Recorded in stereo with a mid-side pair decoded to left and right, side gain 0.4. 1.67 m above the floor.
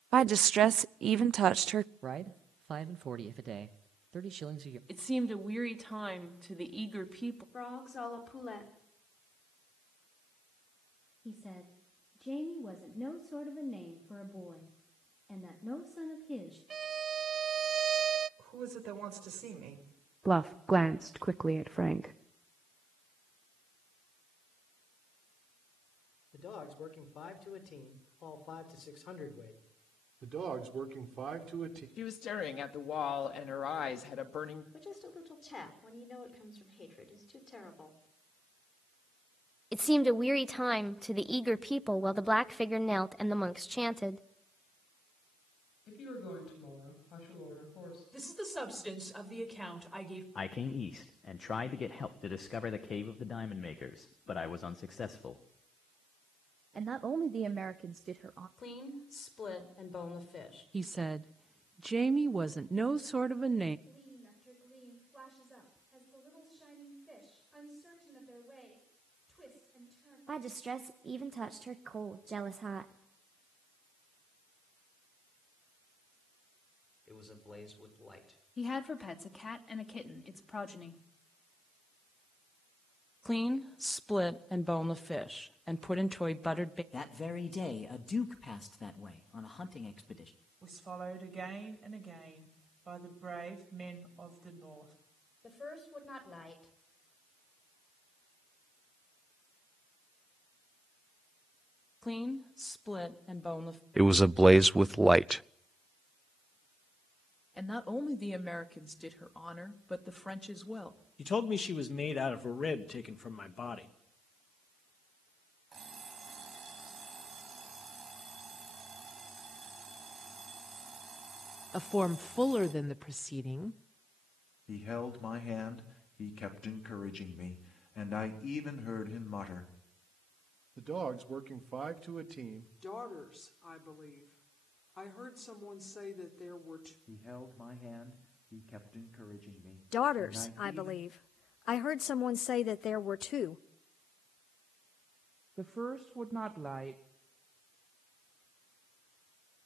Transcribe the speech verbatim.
My distress even touched her. Ride, five and forty if a day, thirty shillings a year. It seemed a weary time to the eager people. Frogs a la poulette. He said Jamie wasn't no sort of a name for a boy, and that no son of his. Who is it that wants to see me? Bluff glanced quickly at Frank. The dog's working five to a team, all five to six hundred weight. The dog's working five to a team. She was staring at the wall, and her eyes had a burning... But just a little tap, when you know it comes from hatred, is too terrible. It seemed a weary time to the eager people while the black figure knelt and the monks chanted. If you are going tomorrow, I shall order a horse. This is the substance of the account I gave. I came east and tried to get help to discover the cave of the diamond makers, but I was unsuccessful. And not only the Americans did her on clean, split, and bone the fish. He said, Jamie wasn't no sort of a name. Gleam after gleam flashes up as the little shining fish, uncertain of their way, twist and turn. My distress even touched her cold, jealous heart. It was ablaze with light. He had for pets a cat and a kitten, its progeny. Clean, split, and bone the fish, and put into a buttered bacon. That very day, a duke passed that way on a hunting expedition. Was followed again and again by the brave men of the north. The first would not light. Clean, split, and bone the fish. It was ablaze with light. And not only the Americans did her honor, but the French as well. He told me she was made out of a rib taken from my body. A form fuller than the preceding. He held my hand, he kept encouraging me, and I even heard him mutter. The dog's working five to a team. Daughters, I believe. I heard someone say that there were two. He held my hand. He kept encouraging me. Daughters, I, I believe. I heard someone say that there were two. The first would not light.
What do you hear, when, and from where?
0.1 s a woman speaking: 65° right, 0.6 m
2.0 s a man speaking: 60° right, 1.6 m
4.9 s a woman speaking: 10° right, 3.5 m
7.5 s a woman speaking: 45° left, 6 m
11.2 s a woman speaking: 15° left, 4 m
16.7 s a violin: 55° right, 0.6 m
18.4 s a woman speaking: 70° right, 6.5 m
20.2 s a woman speaking: 25° right, 1.0 m
26.3 s a man speaking: 65° left, 5 m
30.2 s a man speaking: 50° right, 5 m
32.0 s a woman speaking: 70° left, 2.5 m
34.7 s a woman speaking: 40° left, 6 m
39.7 s a woman speaking: straight ahead, 1.3 m
45.9 s a woman speaking: 70° left, 8.5 m
48.1 s a woman speaking: straight ahead, 6 m
50.4 s a man speaking: 50° left, 1.7 m
56.8 s a woman speaking: 45° right, 1.3 m
58.6 s a woman speaking: 50° left, 5.5 m
60.7 s a woman speaking: 30° right, 1.2 m
63.9 s a woman speaking: 10° right, 8.5 m
70.3 s a woman speaking: 40° right, 1.5 m
77.1 s a man speaking: 30° left, 7 m
78.6 s a woman speaking: 40° left, 3 m
83.2 s a woman speaking: 10° left, 1.8 m
86.9 s a man speaking: 40° left, 2 m
90.6 s a woman speaking: 35° right, 7.5 m
95.4 s a woman speaking: 35° left, 7 m
102.0 s a woman speaking: 20° left, 2.5 m
104.0 s a man speaking: 10° right, 0.6 m
107.6 s a woman speaking: 15° left, 3 m
111.2 s a man speaking: 50° left, 2.5 m
115.7 s an alarm clock: 45° right, 6.5 m
121.7 s a woman speaking: 10° left, 0.7 m
124.7 s a man speaking: 55° left, 3.5 m
130.8 s a man speaking: 45° right, 2.5 m
132.8 s a woman speaking: 35° left, 4 m
137.1 s a man speaking: 25° left, 3.5 m
139.9 s a woman speaking: 70° left, 0.7 m
145.6 s a woman speaking: 25° right, 1.9 m